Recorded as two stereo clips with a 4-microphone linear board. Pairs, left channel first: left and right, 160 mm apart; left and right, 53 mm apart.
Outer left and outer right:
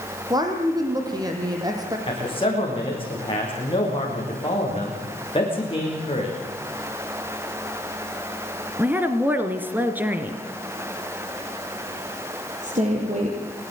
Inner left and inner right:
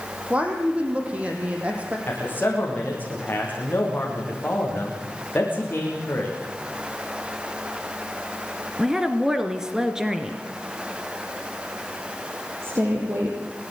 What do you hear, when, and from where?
0.3 s a woman speaking: 25° right (ahead or behind), 4 m
2.1 s a man speaking: 35° left (ahead or behind), 7.5 m
8.8 s a woman speaking: 10° right (ahead or behind), 1.8 m
12.6 s a woman speaking: 50° right (ahead or behind), 4 m